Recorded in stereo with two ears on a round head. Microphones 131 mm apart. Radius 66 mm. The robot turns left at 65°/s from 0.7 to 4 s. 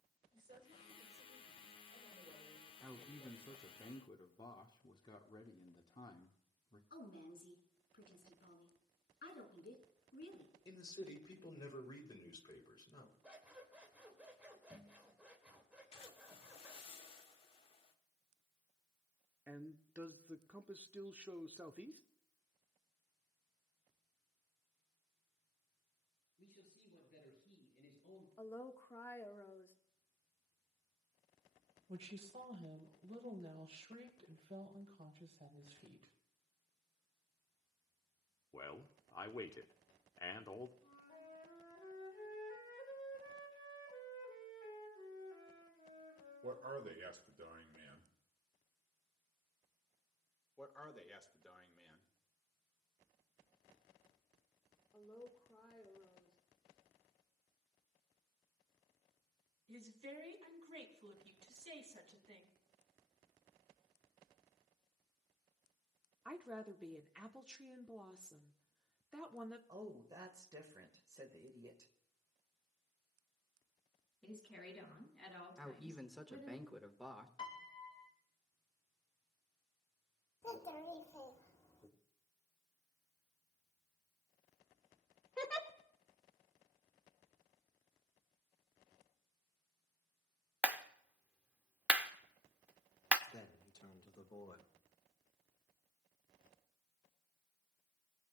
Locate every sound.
0.3 s a woman speaking: 35° right, 3 m; by 3.8 s 125° left, 3 m
2.8 s a man speaking: 170° right, 1.0 m; by 6.8 s 110° left, 1.0 m
6.9 s a woman speaking: 70° left (ahead or behind), 4.5 m
10.7 s a man speaking: 30° left (ahead or behind), 2.5 m
13.2 s scissors: 10° right (ahead or behind), 1.9 m
15.9 s a splash: 40° left (ahead or behind), 1.5 m
19.5 s a man speaking: 10° right (ahead or behind), 0.7 m
26.4 s a man speaking: 70° left (ahead or behind), 6 m
28.4 s a woman speaking: 15° left (ahead or behind), 0.7 m
31.9 s a woman speaking: 40° right (ahead or behind), 1.7 m
38.5 s a man speaking: 25° left (ahead or behind), 0.7 m
40.8 s a flute: 35° left (ahead or behind), 4.5 m
46.4 s a man speaking: 60° right (ahead or behind), 1.5 m
50.6 s a man speaking: 5° left (ahead or behind), 1.3 m
54.9 s a woman speaking: 5° left (ahead or behind), 1.3 m
59.7 s a woman speaking: 45° right (ahead or behind), 4.5 m
66.2 s a woman speaking: 5° right (ahead or behind), 0.8 m
69.7 s a woman speaking: 25° right (ahead or behind), 1.5 m
74.2 s a woman speaking: 5° left (ahead or behind), 8 m
75.6 s a man speaking: centre (ahead or behind), 1.2 m
77.4 s a piano: 30° left (ahead or behind), 1.2 m
80.4 s a child speaking: 20° left (ahead or behind), 1.3 m
85.4 s a giggle: 5° left (ahead or behind), 1.1 m
90.6 s a clap: 10° right (ahead or behind), 0.6 m
93.3 s a man speaking: 25° left (ahead or behind), 1.2 m